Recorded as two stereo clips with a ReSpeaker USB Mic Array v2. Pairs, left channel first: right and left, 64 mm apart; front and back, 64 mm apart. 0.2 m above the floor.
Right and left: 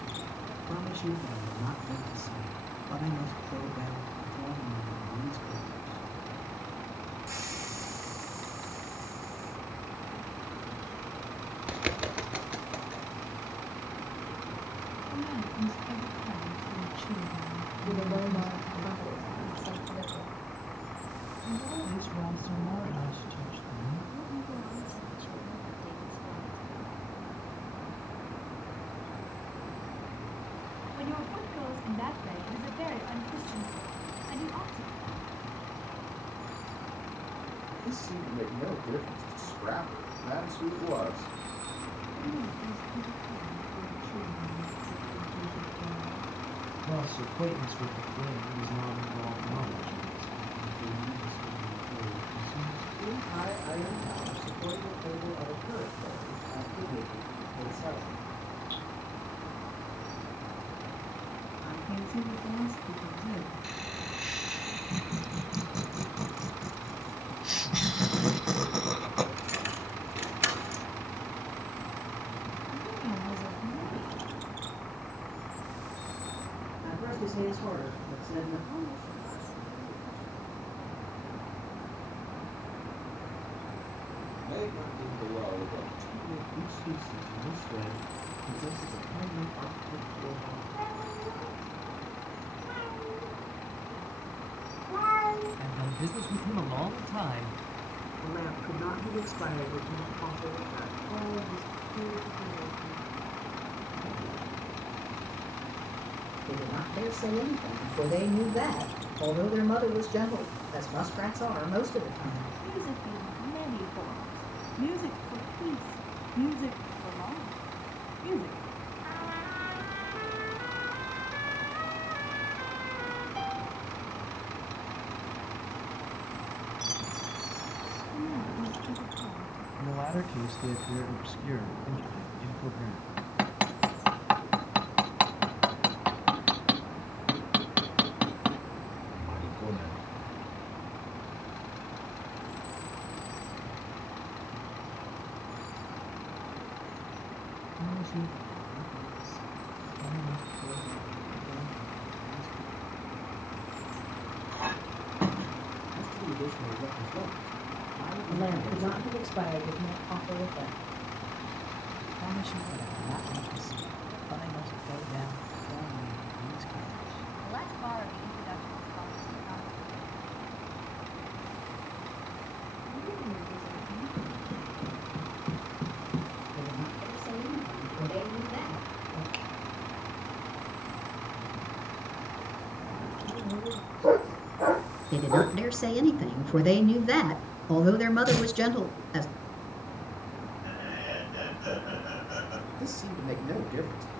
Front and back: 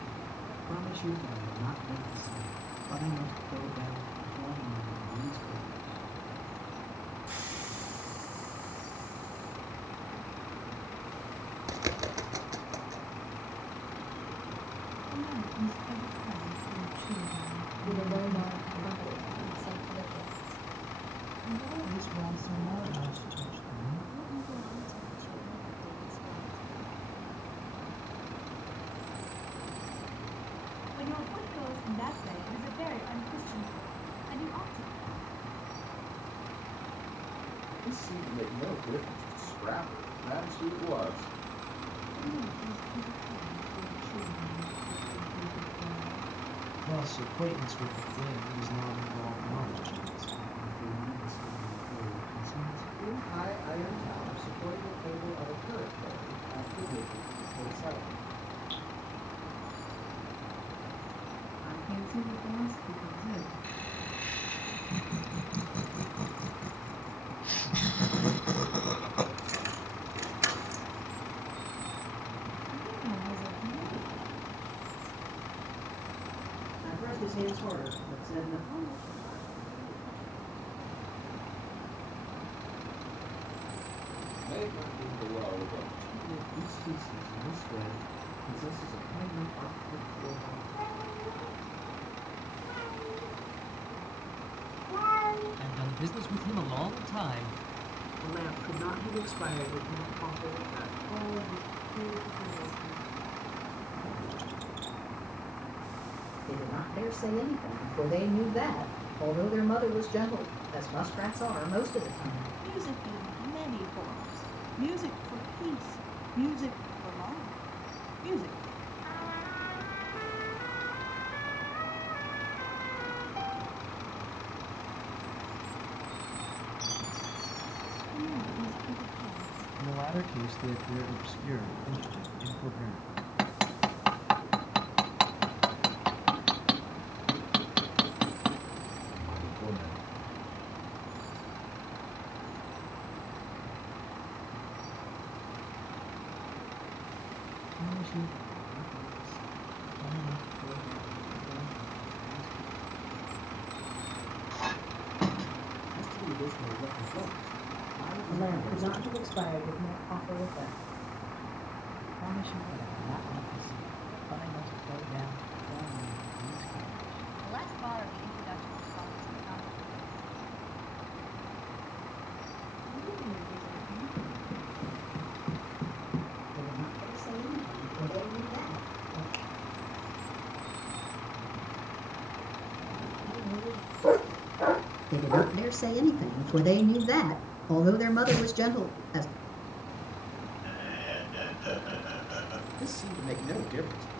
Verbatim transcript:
Promise you that I am not going to say, but I must go down to the drawing room and read newspapers. This was more nice church then. When your foot goes in that way, it is a very unchristian foot, and you ought to. This seemed to make no difference to Scrapper, mad as sweet was. Thus, acquaintance with the game does not involve knowledge of its I, I am now supporting the table of a current players as predicted for the settlement. I fancy the boss becomes ill. I pressed his hands harder, but said no. Oh, you should not continue to press them. May have not been below, but two of each species misread possesses a primary architectural model. I've done business with him a long time. The lamp could not have expired with more awful effect. All was clear to creation. They did not dare say anything, for they knew that, although their mother was gentle, as muskrats are most of the time. Music is of many forms. Music for peace. Music for love. Music. When else ever called? In the latter case, they appear obscure, intricate, incoherent. Mariconen. Promise you that I am not going to say, but I must go down to the drawing room and read newspapers. As to the addition of Ricky's legs, I the lamp could not have expired with more awful effect. I promise you that I am not going to say, but I must go down to the drawing room and read cards. The last bar of the introduction has caused some controversy. They did not dare say anything, for they knew that. Oh. They did not dare say anything, for they knew that, although their mother was gentle as... But this seemed to make no difference.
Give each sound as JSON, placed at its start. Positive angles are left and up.
{"t": 0.5, "sound": "a man speaking", "azimuth_deg": 125, "distance_m": 2.5}
{"t": 7.3, "sound": "a hiss", "azimuth_deg": 115, "distance_m": 3.5}
{"t": 11.7, "sound": "a bird", "azimuth_deg": 155, "distance_m": 1.4}
{"t": 15.1, "sound": "a woman speaking", "azimuth_deg": -165, "distance_m": 1.8}
{"t": 17.9, "sound": "a woman speaking", "azimuth_deg": 40, "distance_m": 6.5}
{"t": 21.4, "sound": "a woman speaking", "azimuth_deg": -140, "distance_m": 1.5}
{"t": 24.1, "sound": "a woman speaking", "azimuth_deg": 150, "distance_m": 1.3}
{"t": 30.9, "sound": "a woman speaking", "azimuth_deg": 40, "distance_m": 1.7}
{"t": 35.0, "sound": "a whoosh", "azimuth_deg": 30, "distance_m": 6.5}
{"t": 37.7, "sound": "a man speaking", "azimuth_deg": 55, "distance_m": 7.0}
{"t": 42.1, "sound": "a woman speaking", "azimuth_deg": 55, "distance_m": 7.5}
{"t": 46.9, "sound": "a man speaking", "azimuth_deg": 85, "distance_m": 1.5}
{"t": 50.6, "sound": "a man speaking", "azimuth_deg": 35, "distance_m": 2.5}
{"t": 53.0, "sound": "a man speaking", "azimuth_deg": 75, "distance_m": 6.5}
{"t": 58.7, "sound": "dripping", "azimuth_deg": 70, "distance_m": 5.5}
{"t": 61.6, "sound": "a woman speaking", "azimuth_deg": -45, "distance_m": 2.0}
{"t": 63.6, "sound": "laughter", "azimuth_deg": 20, "distance_m": 1.2}
{"t": 69.4, "sound": "keys jangling", "azimuth_deg": 140, "distance_m": 2.0}
{"t": 72.7, "sound": "a woman speaking", "azimuth_deg": -155, "distance_m": 1.7}
{"t": 76.8, "sound": "a man speaking", "azimuth_deg": 60, "distance_m": 4.0}
{"t": 78.7, "sound": "a woman speaking", "azimuth_deg": 120, "distance_m": 5.0}
{"t": 84.5, "sound": "a man speaking", "azimuth_deg": 70, "distance_m": 4.5}
{"t": 86.5, "sound": "a man speaking", "azimuth_deg": 35, "distance_m": 2.5}
{"t": 90.7, "sound": "a cat meowing", "azimuth_deg": 15, "distance_m": 5.0}
{"t": 95.6, "sound": "a man speaking", "azimuth_deg": 75, "distance_m": 1.2}
{"t": 98.2, "sound": "a woman speaking", "azimuth_deg": -65, "distance_m": 2.5}
{"t": 101.1, "sound": "a woman speaking", "azimuth_deg": -60, "distance_m": 4.0}
{"t": 106.5, "sound": "a woman speaking", "azimuth_deg": 75, "distance_m": 9.0}
{"t": 112.6, "sound": "a woman speaking", "azimuth_deg": -95, "distance_m": 1.2}
{"t": 119.0, "sound": "a trumpet", "azimuth_deg": 45, "distance_m": 3.0}
{"t": 123.4, "sound": "a piano", "azimuth_deg": 165, "distance_m": 1.7}
{"t": 126.8, "sound": "a chime", "azimuth_deg": 10, "distance_m": 3.5}
{"t": 128.1, "sound": "a woman speaking", "azimuth_deg": -130, "distance_m": 1.0}
{"t": 129.8, "sound": "a man speaking", "azimuth_deg": -50, "distance_m": 1.0}
{"t": 133.2, "sound": "hammering", "azimuth_deg": 120, "distance_m": 1.1}
{"t": 139.1, "sound": "a man speaking", "azimuth_deg": 135, "distance_m": 2.0}
{"t": 147.6, "sound": "a man speaking", "azimuth_deg": -70, "distance_m": 2.5}
{"t": 154.5, "sound": "a clink", "azimuth_deg": 80, "distance_m": 0.9}
{"t": 155.9, "sound": "a man speaking", "azimuth_deg": 30, "distance_m": 4.0}
{"t": 158.3, "sound": "a woman speaking", "azimuth_deg": 15, "distance_m": 7.0}
{"t": 162.0, "sound": "a man speaking", "azimuth_deg": -175, "distance_m": 1.0}
{"t": 167.4, "sound": "a woman speaking", "azimuth_deg": -55, "distance_m": 1.4}
{"t": 172.8, "sound": "a woman speaking", "azimuth_deg": 55, "distance_m": 6.0}
{"t": 174.2, "sound": "footsteps", "azimuth_deg": 60, "distance_m": 1.2}
{"t": 176.6, "sound": "a woman speaking", "azimuth_deg": 20, "distance_m": 6.0}
{"t": 179.3, "sound": "a finger snap", "azimuth_deg": 35, "distance_m": 1.1}
{"t": 183.3, "sound": "a dog barking", "azimuth_deg": 80, "distance_m": 8.0}
{"t": 185.1, "sound": "a woman speaking", "azimuth_deg": -10, "distance_m": 2.0}
{"t": 188.2, "sound": "tearing paper", "azimuth_deg": 115, "distance_m": 3.5}
{"t": 190.6, "sound": "laughter", "azimuth_deg": 65, "distance_m": 8.0}
{"t": 192.7, "sound": "a man speaking", "azimuth_deg": 80, "distance_m": 3.0}